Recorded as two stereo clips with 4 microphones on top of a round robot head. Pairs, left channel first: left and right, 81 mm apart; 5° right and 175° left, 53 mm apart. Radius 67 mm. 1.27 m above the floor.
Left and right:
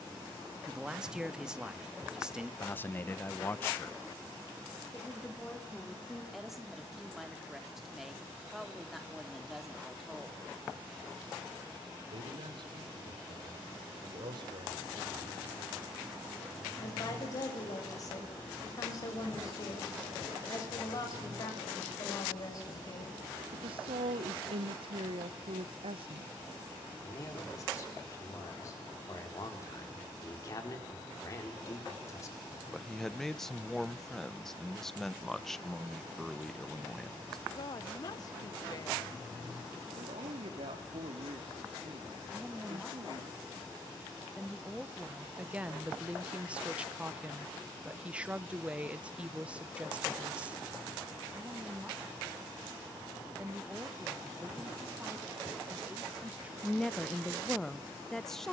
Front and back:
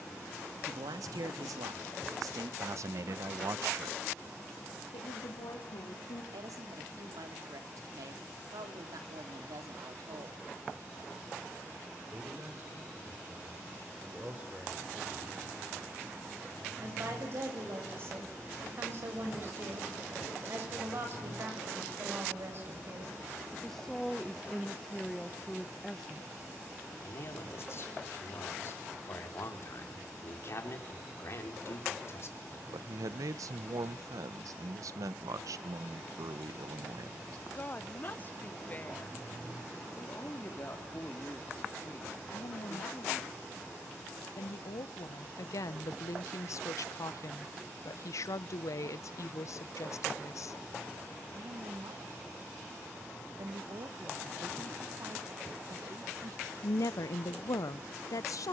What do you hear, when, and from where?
0.6 s a man speaking: 175° right, 1.9 m
2.6 s a man speaking: 155° left, 1.0 m
4.9 s a woman speaking: 10° left, 3.5 m
6.3 s a woman speaking: straight behind, 4 m
12.1 s a man speaking: 120° right, 4 m
16.8 s a woman speaking: 135° left, 8 m
23.5 s a woman speaking: 90° right, 1.0 m
27.0 s a man speaking: 30° left, 5 m
32.7 s a man speaking: 175° left, 1.0 m
37.5 s a woman speaking: 50° left, 1.0 m
40.0 s a woman speaking: 70° right, 2.5 m
42.3 s a woman speaking: 5° right, 1.0 m
45.4 s a woman speaking: 15° right, 1.0 m
51.3 s a woman speaking: 165° right, 1.8 m
56.6 s a woman speaking: 5° left, 0.6 m